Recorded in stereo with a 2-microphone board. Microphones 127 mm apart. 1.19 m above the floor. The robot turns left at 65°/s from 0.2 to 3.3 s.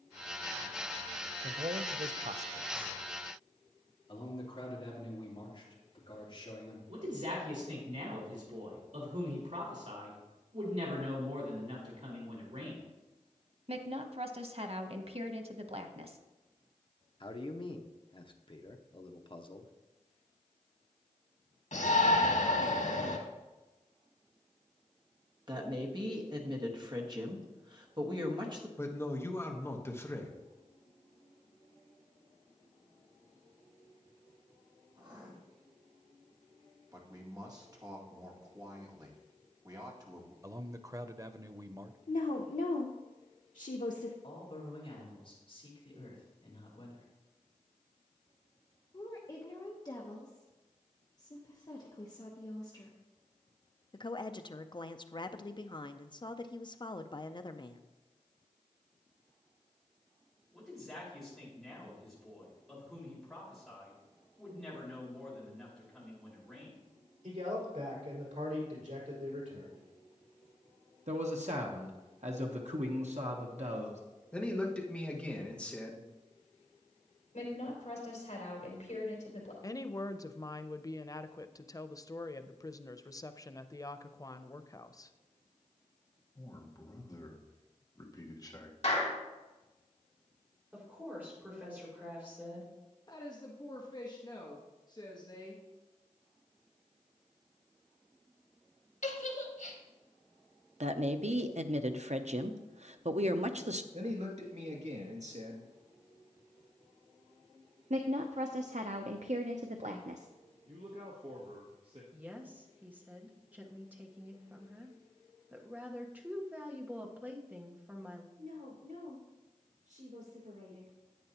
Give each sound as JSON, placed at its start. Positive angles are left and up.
{"t": 1.4, "sound": "a man speaking", "azimuth_deg": -45, "distance_m": 0.5}
{"t": 4.1, "sound": "a man speaking", "side_deg": 40, "distance_m": 3.0}
{"t": 6.9, "sound": "a man speaking", "side_deg": -75, "distance_m": 4.0}
{"t": 13.7, "sound": "a woman speaking", "side_deg": -50, "distance_m": 0.9}
{"t": 17.2, "sound": "a man speaking", "side_deg": 40, "distance_m": 0.8}
{"t": 21.7, "sound": "a shout", "side_deg": 75, "distance_m": 1.9}
{"t": 25.5, "sound": "a woman speaking", "side_deg": -35, "distance_m": 1.5}
{"t": 28.8, "sound": "a man speaking", "side_deg": 20, "distance_m": 1.2}
{"t": 35.0, "sound": "writing", "side_deg": -35, "distance_m": 3.0}
{"t": 36.9, "sound": "a man speaking", "side_deg": -30, "distance_m": 2.0}
{"t": 40.4, "sound": "a man speaking", "side_deg": -25, "distance_m": 0.6}
{"t": 42.1, "sound": "a woman speaking", "side_deg": 90, "distance_m": 0.7}
{"t": 44.2, "sound": "a man speaking", "side_deg": 45, "distance_m": 4.0}
{"t": 48.9, "sound": "a woman speaking", "side_deg": 35, "distance_m": 1.0}
{"t": 53.9, "sound": "a woman speaking", "side_deg": 35, "distance_m": 0.5}
{"t": 60.5, "sound": "a man speaking", "side_deg": 5, "distance_m": 4.5}
{"t": 67.2, "sound": "a man speaking", "side_deg": -70, "distance_m": 4.5}
{"t": 71.1, "sound": "a man speaking", "side_deg": -65, "distance_m": 1.1}
{"t": 74.3, "sound": "a man speaking", "side_deg": 10, "distance_m": 1.5}
{"t": 77.3, "sound": "a woman speaking", "side_deg": 70, "distance_m": 3.5}
{"t": 79.6, "sound": "a woman speaking", "side_deg": 25, "distance_m": 0.5}
{"t": 86.3, "sound": "a man speaking", "side_deg": 30, "distance_m": 1.3}
{"t": 88.8, "sound": "a clap", "side_deg": 60, "distance_m": 2.5}
{"t": 90.7, "sound": "a woman speaking", "side_deg": -10, "distance_m": 5.0}
{"t": 93.1, "sound": "a woman speaking", "side_deg": 35, "distance_m": 1.2}
{"t": 99.0, "sound": "a giggle", "side_deg": 75, "distance_m": 1.3}
{"t": 100.8, "sound": "a woman speaking", "side_deg": -60, "distance_m": 0.6}
{"t": 103.9, "sound": "a man speaking", "side_deg": -65, "distance_m": 2.0}
{"t": 107.9, "sound": "a woman speaking", "side_deg": -65, "distance_m": 0.6}
{"t": 110.7, "sound": "a man speaking", "side_deg": -50, "distance_m": 1.2}
{"t": 112.1, "sound": "a woman speaking", "side_deg": -10, "distance_m": 1.1}
{"t": 118.4, "sound": "a woman speaking", "side_deg": -80, "distance_m": 5.0}